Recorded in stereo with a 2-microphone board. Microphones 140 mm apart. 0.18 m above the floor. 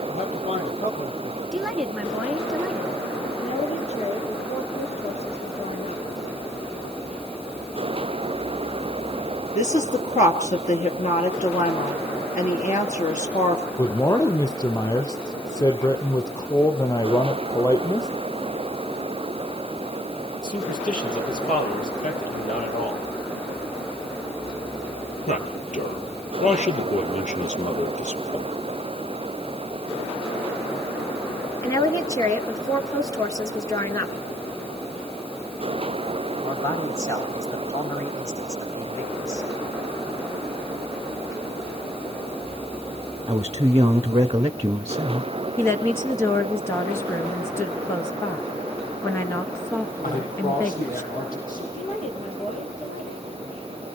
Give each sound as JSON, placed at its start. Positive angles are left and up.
{"t": 0.1, "sound": "a man speaking", "side_deg": 65, "distance_m": 6.0}
{"t": 1.5, "sound": "a woman speaking", "side_deg": -5, "distance_m": 1.7}
{"t": 3.4, "sound": "a woman speaking", "side_deg": 50, "distance_m": 3.0}
{"t": 9.6, "sound": "a woman speaking", "side_deg": 60, "distance_m": 3.0}
{"t": 13.8, "sound": "a man speaking", "side_deg": 25, "distance_m": 5.5}
{"t": 20.4, "sound": "a man speaking", "side_deg": 70, "distance_m": 6.0}
{"t": 25.3, "sound": "a man speaking", "side_deg": 60, "distance_m": 5.0}
{"t": 31.6, "sound": "a woman speaking", "side_deg": 25, "distance_m": 3.0}
{"t": 36.4, "sound": "a man speaking", "side_deg": 20, "distance_m": 8.0}
{"t": 43.3, "sound": "a man speaking", "side_deg": -25, "distance_m": 1.1}
{"t": 45.6, "sound": "a woman speaking", "side_deg": 20, "distance_m": 2.5}
{"t": 50.0, "sound": "a man speaking", "side_deg": 80, "distance_m": 9.0}
{"t": 51.7, "sound": "a woman speaking", "side_deg": 60, "distance_m": 4.0}